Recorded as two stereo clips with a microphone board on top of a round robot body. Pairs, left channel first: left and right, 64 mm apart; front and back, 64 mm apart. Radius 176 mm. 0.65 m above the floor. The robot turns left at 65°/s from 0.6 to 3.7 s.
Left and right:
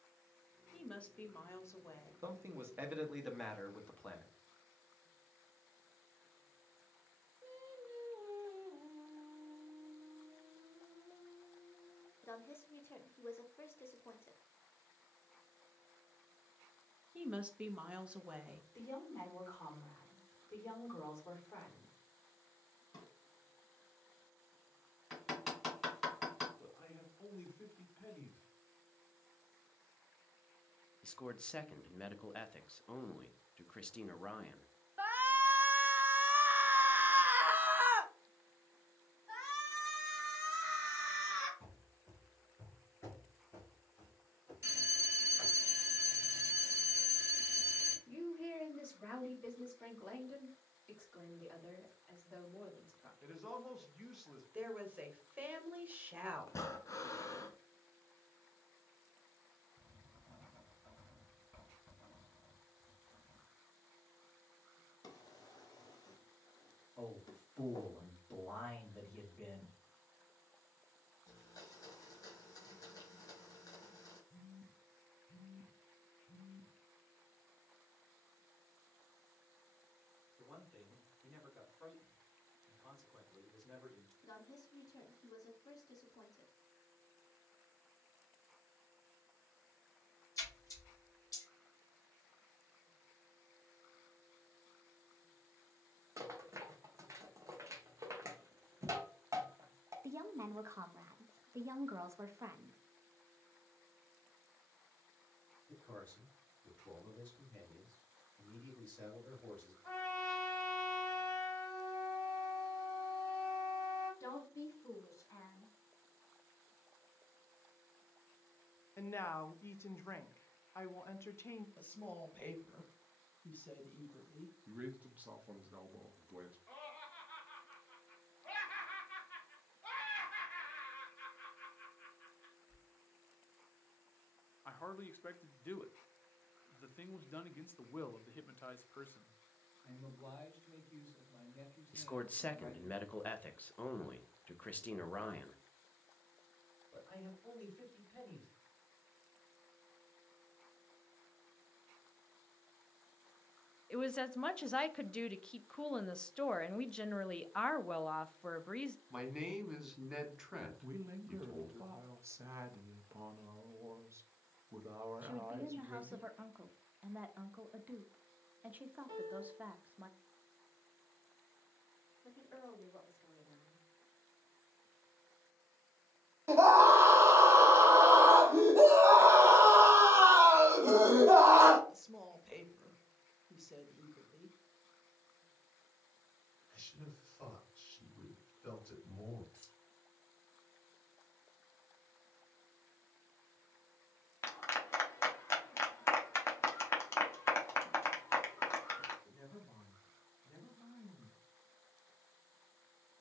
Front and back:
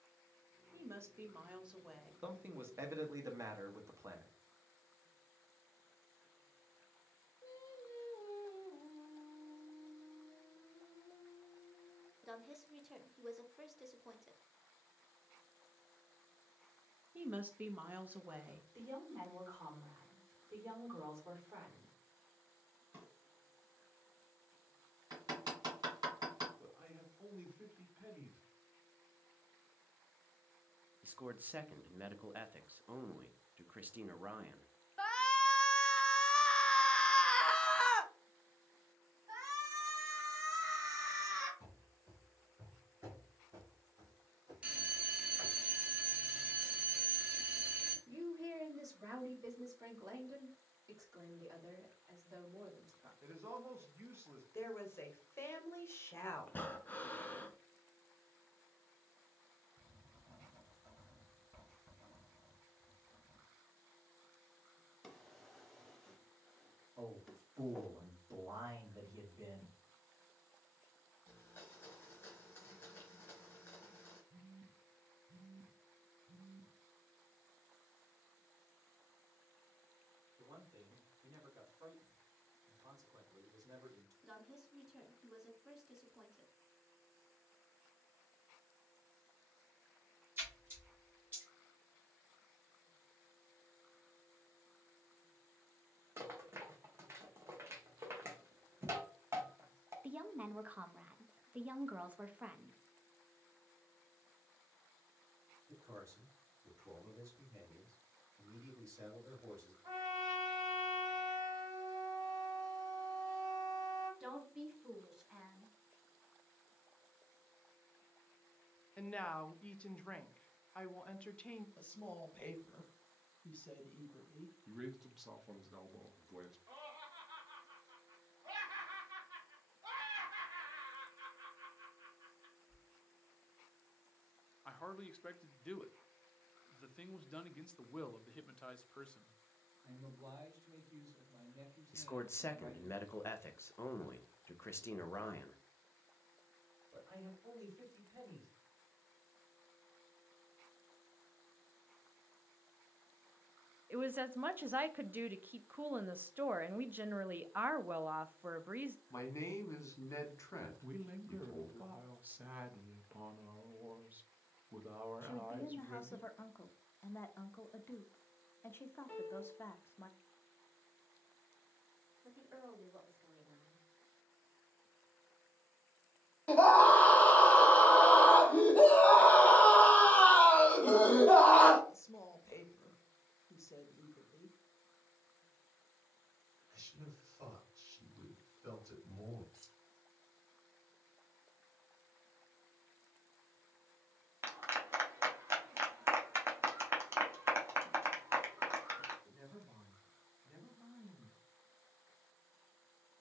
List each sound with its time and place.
0.7 s a woman speaking: 170° left, 1.0 m; by 2.1 s 80° left, 1.0 m
2.2 s a man speaking: 110° right, 1.1 m; by 4.3 s 155° left, 1.1 m
7.4 s singing: 25° right, 0.6 m
12.2 s a woman speaking: 95° left, 0.9 m
17.1 s a woman speaking: 145° right, 0.8 m
18.8 s a woman speaking: 135° left, 2 m
22.9 s a drawer: 120° left, 1.4 m
25.1 s hammering: straight behind, 1.7 m
26.6 s a man speaking: 130° left, 1.4 m
31.0 s a man speaking: 150° left, 0.6 m
35.0 s a shout: 65° right, 0.6 m
39.3 s a shout: 170° left, 2.5 m
41.6 s running footsteps: 20° left, 0.8 m; by 45.6 s 165° left, 2 m
44.6 s a bell: 115° right, 1.3 m
48.1 s a woman speaking: 155° left, 1.8 m
53.2 s a man speaking: 175° right, 1.1 m
54.5 s a woman speaking: 35° right, 1.1 m
56.5 s breathing: 60° left, 0.6 m
59.8 s writing: 160° left, 2.5 m
65.0 s a drawer: 85° left, 0.8 m
67.0 s a man speaking: 155° left, 1.9 m
71.3 s a blender: 60° left, 0.7 m
74.3 s a phone buzzing: 140° left, 0.5 m
80.4 s a man speaking: 170° left, 1.7 m
84.2 s a woman speaking: 100° left, 1.5 m
90.4 s a splash: 125° left, 1.7 m
96.2 s a rattle: 130° right, 0.8 m
100.0 s a woman speaking: 115° right, 0.7 m
105.7 s a man speaking: 150° left, 2.5 m
109.8 s a trumpet: 165° left, 2.5 m
114.2 s a woman speaking: 100° left, 1.4 m
119.0 s a woman speaking: 65° left, 0.6 m
121.8 s a woman speaking: 50° left, 1.0 m
124.7 s a man speaking: 105° right, 0.9 m
126.7 s laughter: 155° left, 1.9 m
132.7 s a sliding door: 135° left, 1.8 m
134.7 s a man speaking: 60° left, 0.6 m
139.8 s a man speaking: 150° left, 1.5 m
141.9 s a man speaking: 30° left, 0.7 m
146.9 s a man speaking: 160° left, 2.5 m
153.9 s a woman speaking: 155° left, 0.5 m
159.1 s a man speaking: 10° right, 1.1 m
160.8 s a woman speaking: 125° right, 0.7 m
165.2 s a woman speaking: 35° right, 0.7 m
169.1 s a piano: 65° right, 0.6 m
172.2 s a woman speaking: 135° left, 1.3 m
176.5 s a scream: 55° right, 0.9 m
181.9 s a woman speaking: 5° right, 0.8 m
186.7 s a man speaking: 155° left, 2.5 m
189.5 s keys jangling: 155° left, 2.5 m
194.4 s a clap: 135° left, 1.0 m
199.2 s a woman speaking: 115° left, 2 m